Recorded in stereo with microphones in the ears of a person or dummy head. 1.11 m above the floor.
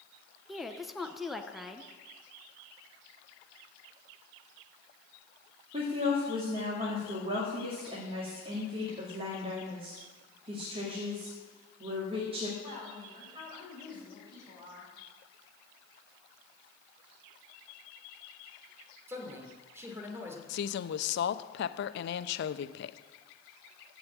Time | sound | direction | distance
0.5 | a woman speaking | centre (ahead or behind) | 0.8 m
5.7 | a woman speaking | 30° right (ahead or behind) | 2 m
12.6 | a woman speaking | 30° right (ahead or behind) | 5.5 m
19.1 | a man speaking | 15° right (ahead or behind) | 2.5 m
20.5 | a woman speaking | 70° left (ahead or behind) | 0.8 m